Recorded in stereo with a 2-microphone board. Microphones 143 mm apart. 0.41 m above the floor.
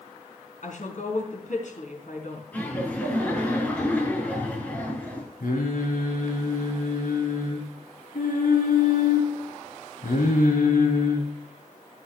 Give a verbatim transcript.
I shall go with the pitch leaf, I don't. Mm. Mm. Mm.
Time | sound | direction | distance
0.6 | a woman speaking | 60° left (ahead or behind) | 4 m
2.5 | laughter | 10° left (ahead or behind) | 7 m
5.4 | singing | 80° left | 5.5 m